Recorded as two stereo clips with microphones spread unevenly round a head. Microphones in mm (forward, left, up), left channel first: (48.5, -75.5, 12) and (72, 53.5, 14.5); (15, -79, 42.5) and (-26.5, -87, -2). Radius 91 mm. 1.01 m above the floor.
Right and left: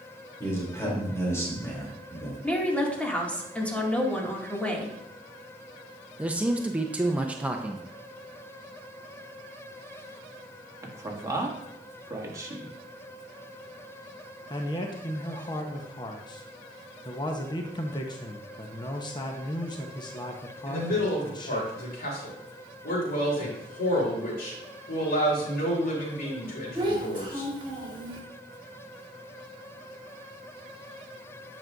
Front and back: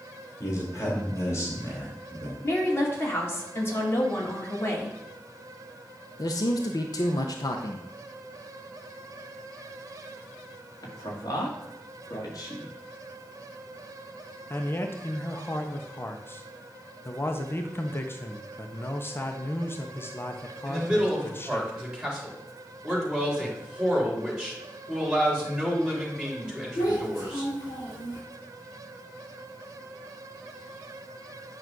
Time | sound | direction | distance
0.4 | a man speaking | 30° right | 2.5 m
2.4 | a woman speaking | 20° right | 2 m
6.2 | a man speaking | 10° left | 0.6 m
10.8 | a man speaking | 15° left | 1.8 m
14.5 | a man speaking | 85° right | 0.7 m
20.6 | a man speaking | 95° right | 3.5 m
26.8 | a child speaking | 25° left | 3 m